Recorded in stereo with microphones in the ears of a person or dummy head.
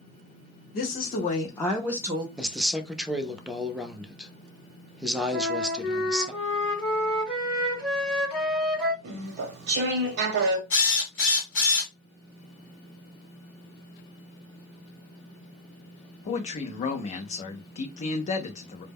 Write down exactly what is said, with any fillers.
This is the way I was told. As the secretary looked all around it, his eyes rested on the cell. Tuning envelope. Poetry and romance are deeply indebted to the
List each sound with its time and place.
0.7 s a woman speaking: 55° left (ahead or behind), 0.9 m; by 2.3 s 30° right (ahead or behind), 0.7 m
2.4 s a man speaking: 5° right (ahead or behind), 0.5 m
5.3 s a flute: 5° left (ahead or behind), 1.0 m
9.0 s chewing: 65° right (ahead or behind), 0.7 m
10.7 s a drill: 65° left (ahead or behind), 1.4 m
16.2 s a man speaking: 40° left (ahead or behind), 0.5 m